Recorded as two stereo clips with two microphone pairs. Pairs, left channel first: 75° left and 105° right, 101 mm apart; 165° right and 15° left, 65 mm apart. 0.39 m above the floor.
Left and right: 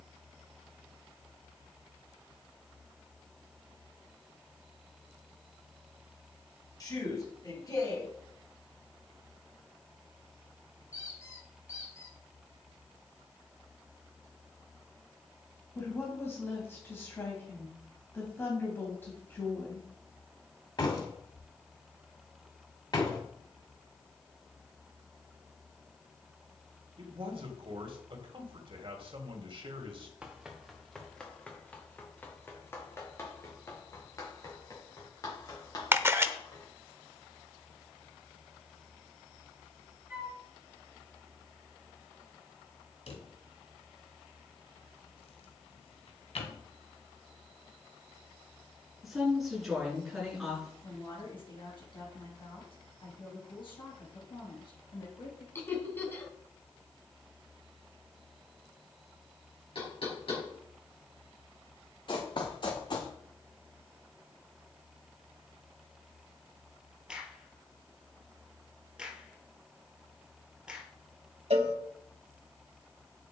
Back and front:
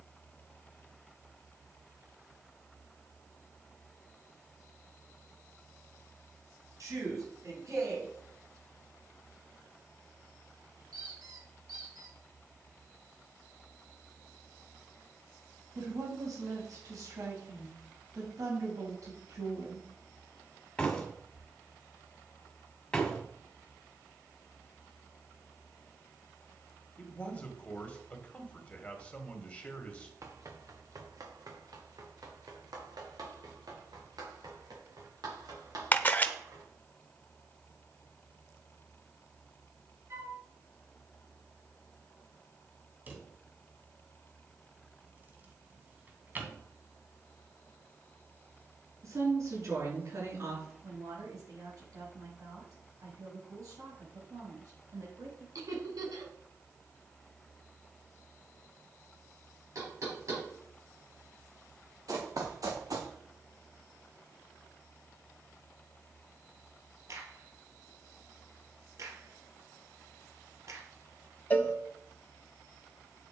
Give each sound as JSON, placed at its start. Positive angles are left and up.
{"t": 6.8, "sound": "a man speaking", "azimuth_deg": 25, "distance_m": 3.5}
{"t": 10.9, "sound": "a squeak", "azimuth_deg": 15, "distance_m": 3.5}
{"t": 15.8, "sound": "a woman speaking", "azimuth_deg": 10, "distance_m": 3.0}
{"t": 20.8, "sound": "a door slam", "azimuth_deg": 120, "distance_m": 2.0}
{"t": 27.0, "sound": "a man speaking", "azimuth_deg": -100, "distance_m": 2.0}
{"t": 30.2, "sound": "running footsteps", "azimuth_deg": -25, "distance_m": 1.8}
{"t": 35.9, "sound": "a camera shutter", "azimuth_deg": -145, "distance_m": 0.7}
{"t": 40.1, "sound": "a flute", "azimuth_deg": -25, "distance_m": 5.0}
{"t": 43.1, "sound": "a drawer", "azimuth_deg": 75, "distance_m": 1.9}
{"t": 49.0, "sound": "a woman speaking", "azimuth_deg": -15, "distance_m": 4.5}
{"t": 50.8, "sound": "a woman speaking", "azimuth_deg": 40, "distance_m": 5.5}
{"t": 55.5, "sound": "laughter", "azimuth_deg": 10, "distance_m": 3.0}
{"t": 59.8, "sound": "knocking", "azimuth_deg": 50, "distance_m": 5.0}
{"t": 62.1, "sound": "running footsteps", "azimuth_deg": 35, "distance_m": 2.5}
{"t": 67.1, "sound": "a crack", "azimuth_deg": -20, "distance_m": 2.5}
{"t": 71.5, "sound": "a cowbell", "azimuth_deg": -105, "distance_m": 1.5}